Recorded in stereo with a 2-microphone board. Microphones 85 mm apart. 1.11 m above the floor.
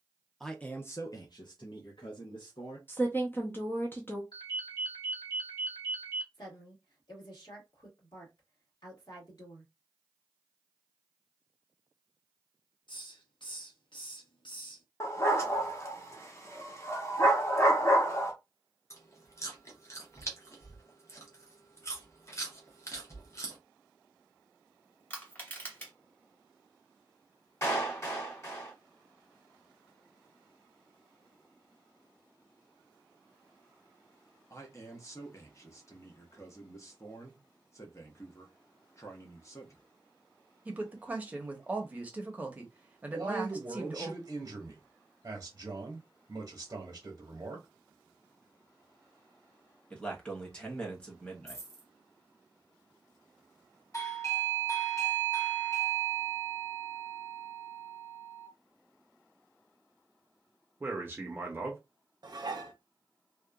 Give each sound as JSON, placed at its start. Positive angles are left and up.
{"t": 0.4, "sound": "a man speaking", "side_deg": 0, "distance_m": 0.5}
{"t": 2.9, "sound": "a woman speaking", "side_deg": 25, "distance_m": 0.6}
{"t": 4.3, "sound": "a ringtone", "side_deg": 55, "distance_m": 1.9}
{"t": 6.3, "sound": "a woman speaking", "side_deg": 55, "distance_m": 1.6}
{"t": 12.9, "sound": "a hiss", "side_deg": 70, "distance_m": 0.7}
{"t": 15.0, "sound": "a dog barking", "side_deg": 35, "distance_m": 0.8}
{"t": 18.9, "sound": "chewing", "side_deg": 35, "distance_m": 0.8}
{"t": 25.1, "sound": "crushing", "side_deg": 25, "distance_m": 2.0}
{"t": 27.6, "sound": "a clap", "side_deg": 35, "distance_m": 1.9}
{"t": 34.5, "sound": "a man speaking", "side_deg": 35, "distance_m": 0.8}
{"t": 40.6, "sound": "a woman speaking", "side_deg": -20, "distance_m": 0.8}
{"t": 43.1, "sound": "a man speaking", "side_deg": -45, "distance_m": 0.9}
{"t": 49.9, "sound": "a man speaking", "side_deg": 10, "distance_m": 1.1}
{"t": 51.5, "sound": "a dropped coin", "side_deg": 35, "distance_m": 1.1}
{"t": 53.9, "sound": "a doorbell", "side_deg": 35, "distance_m": 0.8}
{"t": 60.8, "sound": "a man speaking", "side_deg": -25, "distance_m": 0.7}
{"t": 62.2, "sound": "dishes clattering", "side_deg": -55, "distance_m": 0.6}